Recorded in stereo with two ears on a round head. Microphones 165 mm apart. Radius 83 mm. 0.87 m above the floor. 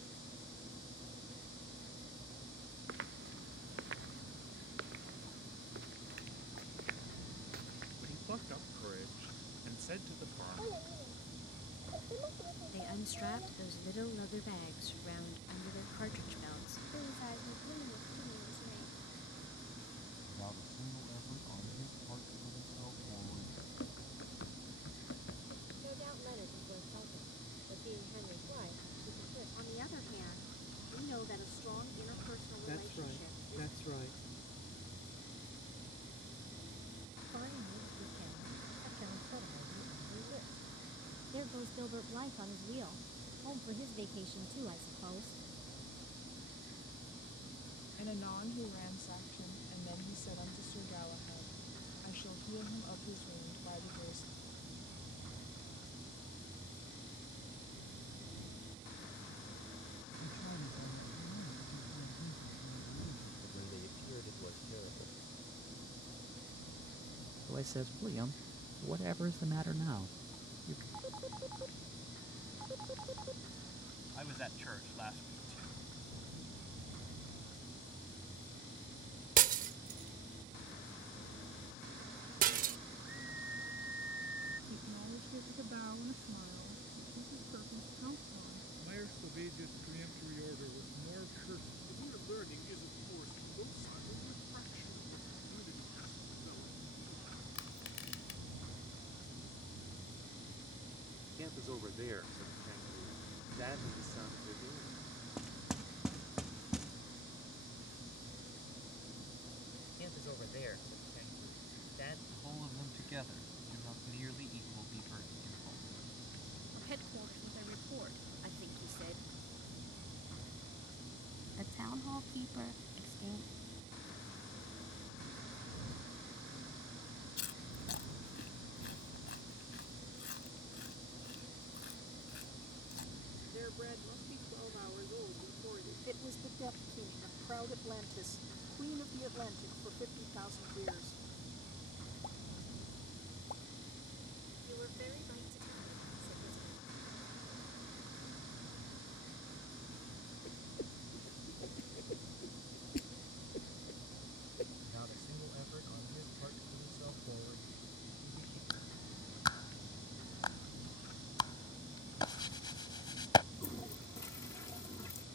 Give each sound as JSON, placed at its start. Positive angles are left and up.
{"t": 2.9, "sound": "footsteps", "side_deg": -75}
{"t": 8.0, "sound": "a man speaking", "side_deg": -55}
{"t": 10.6, "sound": "a child speaking", "side_deg": -25}
{"t": 12.7, "sound": "a woman speaking", "side_deg": 60}
{"t": 16.9, "sound": "a woman speaking", "side_deg": 50}
{"t": 20.3, "sound": "a man speaking", "side_deg": 25}
{"t": 23.6, "sound": "running footsteps", "side_deg": 65}
{"t": 25.8, "sound": "a woman speaking", "side_deg": -45}
{"t": 29.6, "sound": "a woman speaking", "side_deg": 65}
{"t": 32.7, "sound": "a man speaking", "side_deg": 45}
{"t": 37.3, "sound": "a woman speaking", "side_deg": -50}
{"t": 41.3, "sound": "a woman speaking", "side_deg": -30}
{"t": 48.0, "sound": "a woman speaking", "side_deg": 50}
{"t": 60.2, "sound": "a woman speaking", "side_deg": 75}
{"t": 63.4, "sound": "a man speaking", "side_deg": 45}
{"t": 67.5, "sound": "a man speaking", "side_deg": -20}
{"t": 70.9, "sound": "a phone ringing", "side_deg": -15}
{"t": 74.2, "sound": "a man speaking", "side_deg": 0}
{"t": 79.4, "sound": "breaking glass", "side_deg": -50}
{"t": 83.0, "sound": "a scream", "side_deg": -10}
{"t": 84.7, "sound": "a woman speaking", "side_deg": -65}
{"t": 88.8, "sound": "a man speaking", "side_deg": -65}
{"t": 91.8, "sound": "a man speaking", "side_deg": 70}
{"t": 97.5, "sound": "crushing", "side_deg": 80}
{"t": 101.4, "sound": "a man speaking", "side_deg": -20}
{"t": 105.4, "sound": "knocking", "side_deg": -5}
{"t": 110.0, "sound": "a man speaking", "side_deg": 60}
{"t": 112.3, "sound": "a man speaking", "side_deg": -10}
{"t": 116.8, "sound": "a woman speaking", "side_deg": -65}
{"t": 121.6, "sound": "a woman speaking", "side_deg": -15}
{"t": 127.4, "sound": "chewing", "side_deg": 60}
{"t": 133.5, "sound": "a woman speaking", "side_deg": -55}
{"t": 136.1, "sound": "a woman speaking", "side_deg": -20}
{"t": 140.9, "sound": "a pop", "side_deg": 50}
{"t": 144.7, "sound": "a woman speaking", "side_deg": -65}
{"t": 150.4, "sound": "a whoosh", "side_deg": 55}
{"t": 154.8, "sound": "a man speaking", "side_deg": -80}
{"t": 158.7, "sound": "a clap", "side_deg": 25}
{"t": 163.5, "sound": "a toilet flushing", "side_deg": 15}